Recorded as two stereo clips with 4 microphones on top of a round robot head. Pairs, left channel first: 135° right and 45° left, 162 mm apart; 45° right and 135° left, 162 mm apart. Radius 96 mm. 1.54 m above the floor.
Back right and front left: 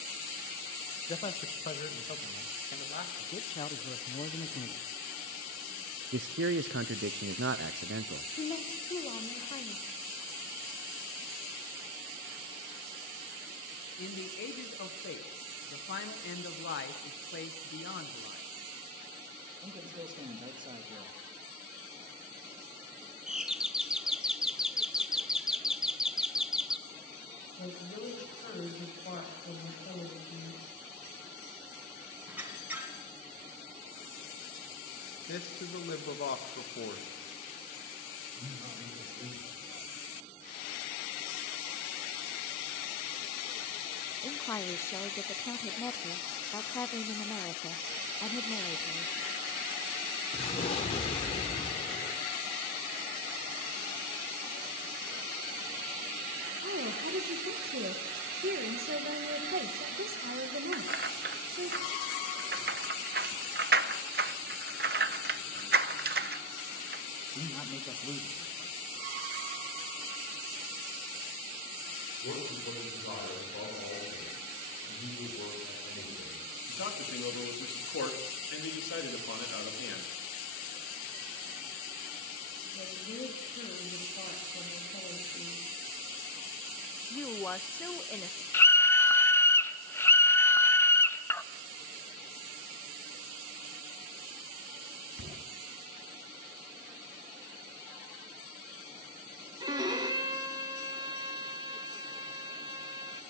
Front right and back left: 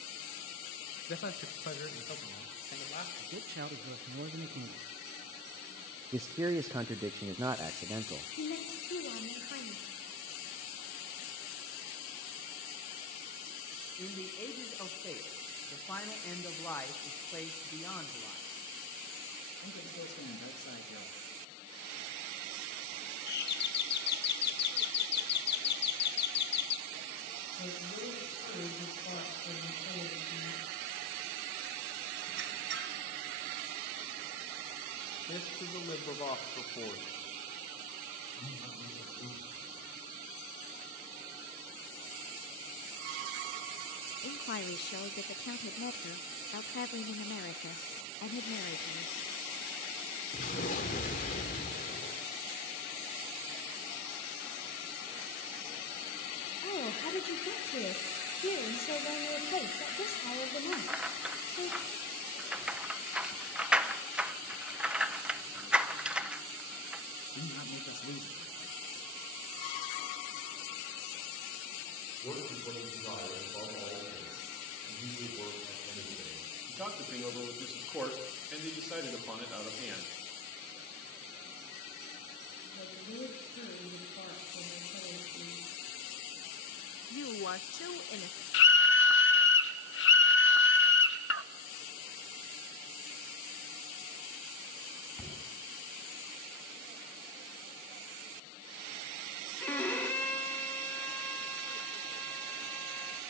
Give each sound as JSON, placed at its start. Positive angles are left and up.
{"t": 1.1, "sound": "a man speaking", "azimuth_deg": -75, "distance_m": 1.2}
{"t": 3.2, "sound": "a man speaking", "azimuth_deg": 170, "distance_m": 1.0}
{"t": 6.1, "sound": "a man speaking", "azimuth_deg": 65, "distance_m": 0.5}
{"t": 8.4, "sound": "a woman speaking", "azimuth_deg": -75, "distance_m": 1.9}
{"t": 14.0, "sound": "a man speaking", "azimuth_deg": -120, "distance_m": 1.5}
{"t": 19.6, "sound": "a man speaking", "azimuth_deg": -20, "distance_m": 2.5}
{"t": 23.3, "sound": "a doorbell", "azimuth_deg": -40, "distance_m": 0.9}
{"t": 27.6, "sound": "a woman speaking", "azimuth_deg": -95, "distance_m": 7.0}
{"t": 32.3, "sound": "a squeak", "azimuth_deg": 125, "distance_m": 2.5}
{"t": 35.3, "sound": "a man speaking", "azimuth_deg": -105, "distance_m": 1.9}
{"t": 38.4, "sound": "a man speaking", "azimuth_deg": -20, "distance_m": 6.5}
{"t": 44.2, "sound": "a woman speaking", "azimuth_deg": -60, "distance_m": 0.6}
{"t": 50.3, "sound": "an explosion", "azimuth_deg": -85, "distance_m": 1.7}
{"t": 56.6, "sound": "a woman speaking", "azimuth_deg": 15, "distance_m": 1.8}
{"t": 60.7, "sound": "keys jangling", "azimuth_deg": 55, "distance_m": 0.6}
{"t": 67.3, "sound": "a man speaking", "azimuth_deg": -55, "distance_m": 1.6}
{"t": 72.2, "sound": "a man speaking", "azimuth_deg": -120, "distance_m": 6.0}
{"t": 76.7, "sound": "a man speaking", "azimuth_deg": -135, "distance_m": 3.5}
{"t": 82.8, "sound": "a woman speaking", "azimuth_deg": -85, "distance_m": 3.0}
{"t": 87.1, "sound": "a woman speaking", "azimuth_deg": -55, "distance_m": 0.6}
{"t": 88.5, "sound": "a scream", "azimuth_deg": -60, "distance_m": 0.8}
{"t": 95.2, "sound": "a thud", "azimuth_deg": 40, "distance_m": 6.5}
{"t": 99.6, "sound": "a violin", "azimuth_deg": 20, "distance_m": 1.1}